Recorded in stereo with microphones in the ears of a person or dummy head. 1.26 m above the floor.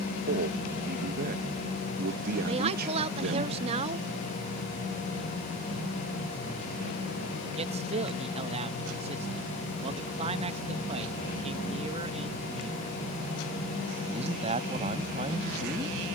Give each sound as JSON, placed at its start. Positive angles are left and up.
{"t": 0.3, "sound": "a man speaking", "side_deg": -55}
{"t": 2.4, "sound": "a woman speaking", "side_deg": -35}
{"t": 7.5, "sound": "a man speaking", "side_deg": -35}
{"t": 14.0, "sound": "a man speaking", "side_deg": -35}